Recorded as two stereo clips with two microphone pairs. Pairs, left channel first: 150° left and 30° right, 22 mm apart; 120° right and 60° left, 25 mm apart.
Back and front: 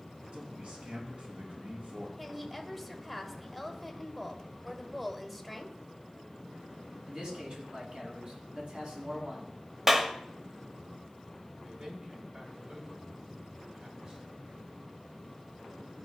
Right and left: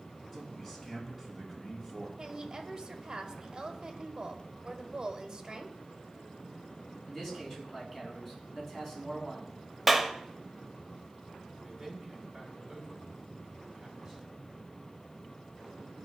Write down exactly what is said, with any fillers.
We scampered for the green fork. Can he ever surpass the elephant in bulk or the bull in strength? In this case, replied Caderousse, let's have some more wine. They then came back over.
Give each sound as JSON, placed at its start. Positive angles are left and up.
{"t": 0.3, "sound": "a man speaking", "azimuth_deg": -40, "distance_m": 3.0}
{"t": 2.2, "sound": "a woman speaking", "azimuth_deg": 55, "distance_m": 1.0}
{"t": 7.1, "sound": "a man speaking", "azimuth_deg": -45, "distance_m": 3.0}
{"t": 9.9, "sound": "a clap", "azimuth_deg": -20, "distance_m": 0.6}
{"t": 11.6, "sound": "a man speaking", "azimuth_deg": -15, "distance_m": 3.0}